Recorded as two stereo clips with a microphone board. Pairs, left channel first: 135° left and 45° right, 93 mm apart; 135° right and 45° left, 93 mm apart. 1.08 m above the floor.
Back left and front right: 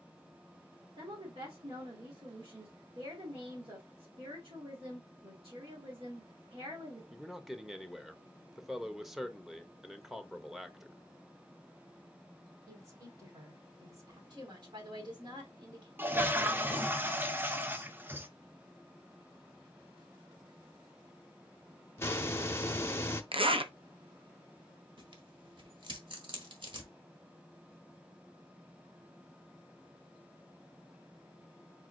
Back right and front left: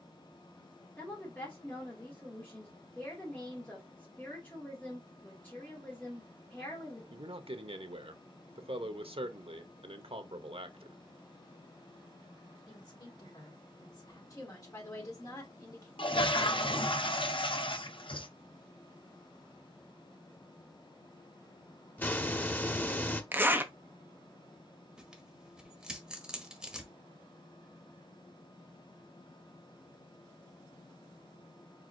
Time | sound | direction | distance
1.0 | a woman speaking | 65° right | 2.5 m
7.1 | a man speaking | 45° left | 0.8 m
12.7 | a woman speaking | 85° right | 3.5 m
14.3 | a woman speaking | 85° right | 3 m
16.0 | a toilet flushing | 110° right | 0.7 m
22.0 | a hiss | 175° left | 0.7 m
23.3 | a zipper | 25° right | 0.6 m
25.0 | tearing paper | 35° right | 1.4 m